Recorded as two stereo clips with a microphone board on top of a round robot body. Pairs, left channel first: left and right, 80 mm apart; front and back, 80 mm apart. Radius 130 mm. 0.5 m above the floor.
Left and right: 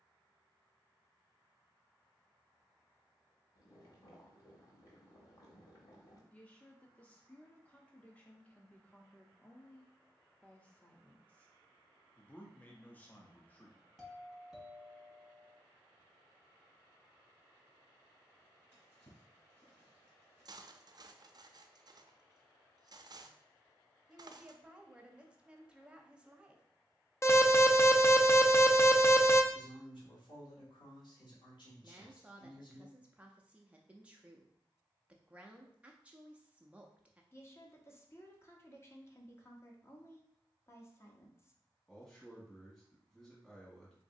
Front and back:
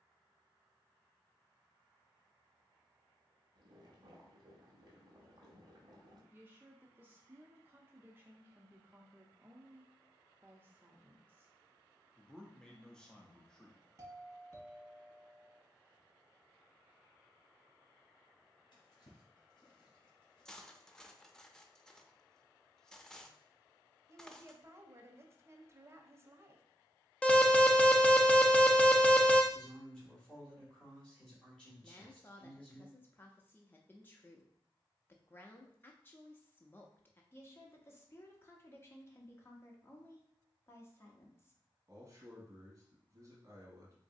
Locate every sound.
3.5 s boiling: 135° left, 1.0 m
6.3 s a woman speaking: 145° left, 0.7 m
12.2 s a man speaking: 65° left, 0.8 m
14.0 s a doorbell: straight behind, 1.3 m
18.7 s a drawer: 30° left, 1.8 m
20.4 s cutlery clinking: 85° right, 0.6 m
24.1 s a woman speaking: 155° right, 0.9 m
27.2 s an alarm: 65° left, 0.7 m
29.5 s a man speaking: 80° left, 2.5 m
31.8 s a woman speaking: 30° right, 0.7 m
37.3 s a woman speaking: 45° left, 1.2 m
41.9 s a man speaking: 175° left, 1.4 m